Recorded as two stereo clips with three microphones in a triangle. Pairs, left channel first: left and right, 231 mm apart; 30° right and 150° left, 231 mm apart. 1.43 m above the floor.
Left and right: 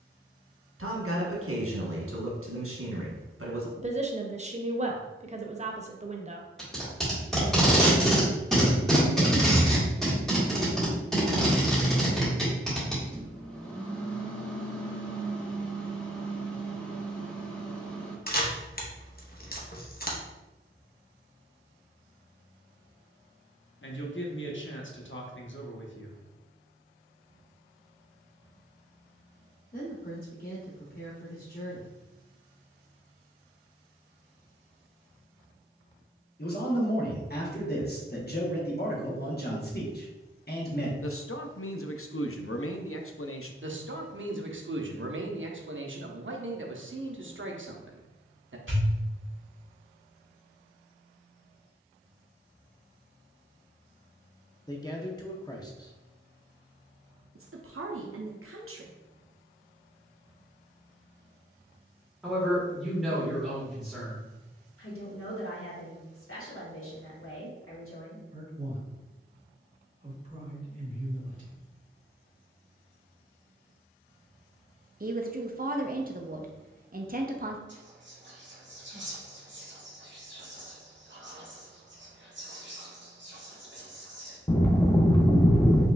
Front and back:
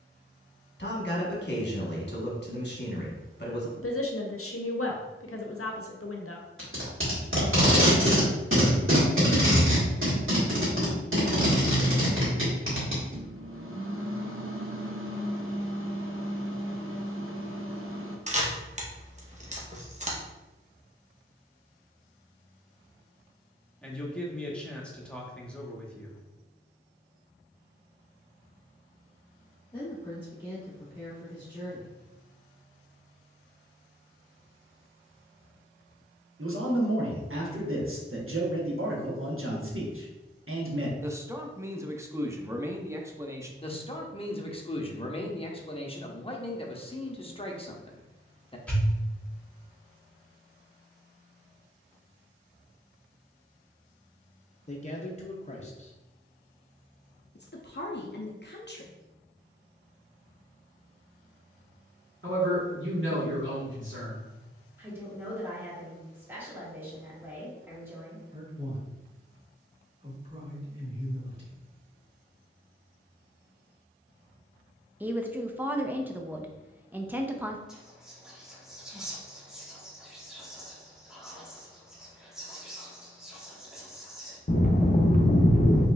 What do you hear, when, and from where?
0.8 s a man speaking: 70° right, 1.2 m
3.8 s a woman speaking: 30° right, 0.7 m
6.6 s tape being pulled: straight behind, 1.7 m
13.1 s a microwave: 175° left, 0.8 m
18.3 s a camera shutter: 110° left, 0.8 m
23.8 s a man speaking: 55° left, 0.9 m
29.7 s a woman speaking: 40° left, 0.8 m
36.4 s a man speaking: 130° left, 1.1 m
41.0 s a man speaking: 75° left, 0.5 m
43.6 s a man speaking: 95° right, 0.7 m
48.7 s a pop: 115° right, 1.8 m
54.7 s a man speaking: 20° left, 0.5 m
57.4 s a woman speaking: 70° right, 0.6 m
62.2 s a man speaking: straight behind, 1.6 m
64.8 s a woman speaking: 70° left, 1.7 m
68.3 s a man speaking: 150° right, 2.0 m
75.0 s a woman speaking: 130° right, 0.6 m
77.7 s whispering: 120° right, 1.3 m
84.5 s breathing: 15° left, 0.6 m